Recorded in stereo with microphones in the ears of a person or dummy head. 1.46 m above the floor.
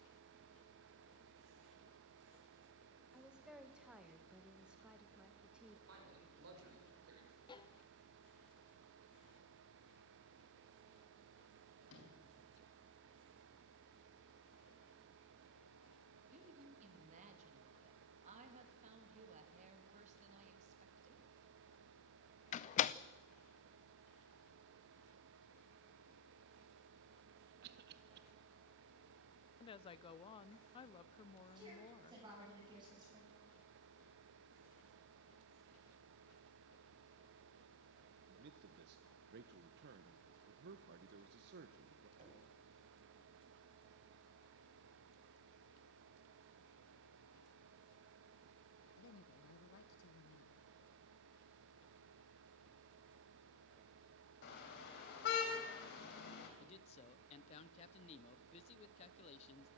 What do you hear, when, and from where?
3.1 s a woman speaking: centre (ahead or behind), 1.7 m
5.9 s a man speaking: 90° right, 5.5 m
7.5 s a violin: 20° left (ahead or behind), 0.7 m
11.9 s a sliding door: 80° left, 5 m
16.3 s a woman speaking: 40° right (ahead or behind), 2.5 m
22.5 s a door slam: 45° left (ahead or behind), 0.6 m
27.6 s a cough: 60° right (ahead or behind), 1.5 m
29.6 s a woman speaking: 35° left (ahead or behind), 0.5 m
31.6 s a woman speaking: 20° right (ahead or behind), 7.5 m
38.3 s a man speaking: 60° right (ahead or behind), 0.8 m
42.2 s knocking: 40° right (ahead or behind), 5 m
49.0 s a woman speaking: 70° left (ahead or behind), 1.0 m
54.4 s a car horn: 65° left (ahead or behind), 4 m
56.6 s a man speaking: 30° left (ahead or behind), 0.8 m